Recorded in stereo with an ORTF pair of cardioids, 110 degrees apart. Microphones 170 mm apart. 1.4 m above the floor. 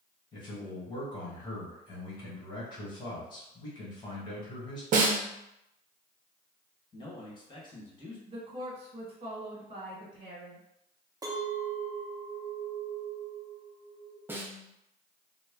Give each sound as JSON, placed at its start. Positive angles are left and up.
{"t": 0.3, "sound": "a man speaking", "azimuth_deg": 25, "distance_m": 1.3}
{"t": 4.9, "sound": "a snare drum", "azimuth_deg": -50, "distance_m": 0.7}
{"t": 6.9, "sound": "a man speaking", "azimuth_deg": 30, "distance_m": 1.4}
{"t": 8.3, "sound": "a woman speaking", "azimuth_deg": -40, "distance_m": 1.2}
{"t": 11.2, "sound": "a clink", "azimuth_deg": -20, "distance_m": 0.8}
{"t": 14.3, "sound": "a snare drum", "azimuth_deg": -10, "distance_m": 0.6}